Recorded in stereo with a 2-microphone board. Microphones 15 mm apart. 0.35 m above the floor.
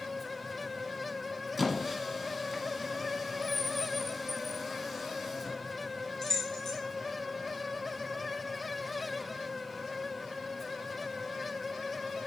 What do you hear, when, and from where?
1.6 s a squeak: 5° right (ahead or behind), 1.7 m
6.2 s keys jangling: 40° left (ahead or behind), 3.5 m